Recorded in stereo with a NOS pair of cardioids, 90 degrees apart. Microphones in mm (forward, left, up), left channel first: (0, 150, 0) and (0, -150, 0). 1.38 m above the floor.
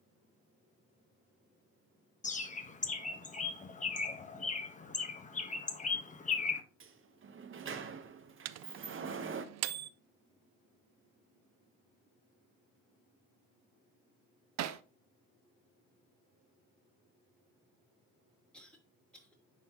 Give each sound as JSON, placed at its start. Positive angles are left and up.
{"t": 2.2, "sound": "a bird", "azimuth_deg": 25, "distance_m": 1.2}
{"t": 6.8, "sound": "a sliding door", "azimuth_deg": -45, "distance_m": 1.0}
{"t": 8.4, "sound": "a microwave", "azimuth_deg": -60, "distance_m": 0.6}
{"t": 14.6, "sound": "hammering", "azimuth_deg": -65, "distance_m": 0.6}
{"t": 18.5, "sound": "a cough", "azimuth_deg": 5, "distance_m": 3.0}